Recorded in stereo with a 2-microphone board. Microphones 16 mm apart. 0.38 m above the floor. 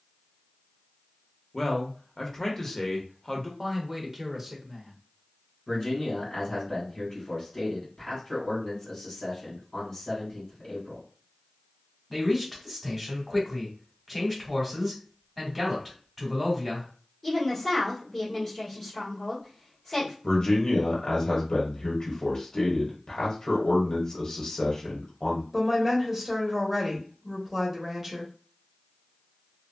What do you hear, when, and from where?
1.5 s a man speaking: 15° left (ahead or behind), 0.8 m
3.6 s a woman speaking: 25° right (ahead or behind), 0.9 m
5.7 s a man speaking: 30° left (ahead or behind), 1.7 m
12.1 s a man speaking: centre (ahead or behind), 1.5 m
17.2 s a woman speaking: 10° left (ahead or behind), 1.4 m
20.2 s a man speaking: 40° left (ahead or behind), 1.0 m
25.5 s a woman speaking: 20° right (ahead or behind), 1.2 m